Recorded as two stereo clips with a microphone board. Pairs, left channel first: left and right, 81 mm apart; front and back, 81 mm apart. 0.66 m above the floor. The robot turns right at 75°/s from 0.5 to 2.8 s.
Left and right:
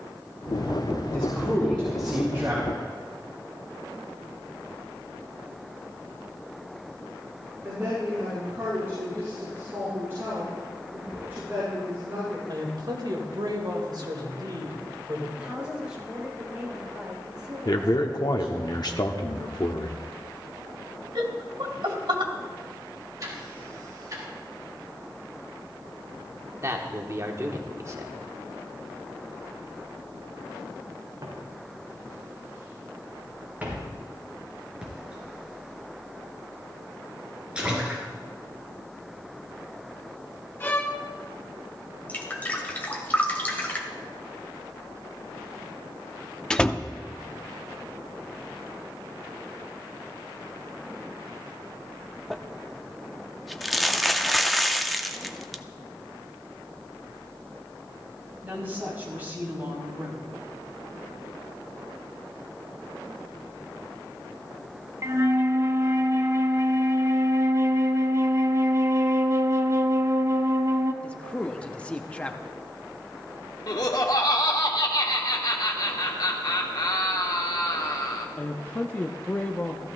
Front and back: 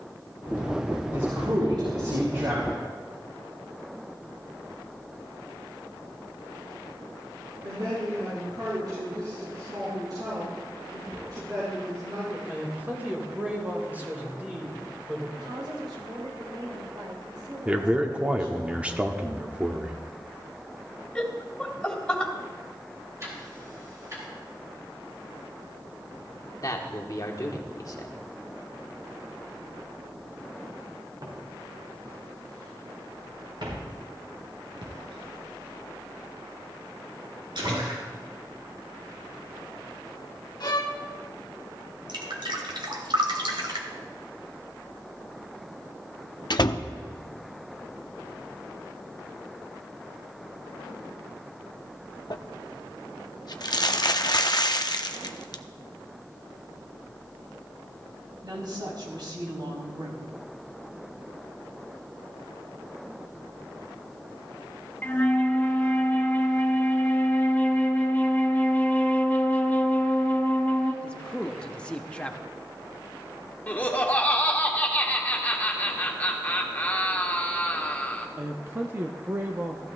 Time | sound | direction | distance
1.1 | a man speaking | 120° left | 3.5 m
7.6 | a woman speaking | 150° right | 7 m
12.5 | a man speaking | 115° right | 3.5 m
15.4 | a woman speaking | 165° right | 4.5 m
17.6 | a man speaking | 105° left | 1.2 m
21.1 | laughter | 85° right | 3 m
23.2 | ticking | 130° right | 3.5 m
26.6 | a man speaking | 40° right | 1.2 m
31.2 | footsteps | 140° right | 5 m
34.8 | a splash | 165° right | 4 m
40.6 | a violin | 30° left | 1.3 m
42.1 | dripping | 160° left | 2 m
46.5 | a door slam | 10° left | 0.6 m
52.3 | crumpling | straight ahead | 0.6 m
58.4 | a woman speaking | 155° right | 4.5 m
65.0 | a flute | 60° right | 0.7 m
71.0 | a man speaking | 50° left | 0.8 m
73.7 | laughter | 65° left | 1.9 m
78.4 | a man speaking | 140° left | 0.7 m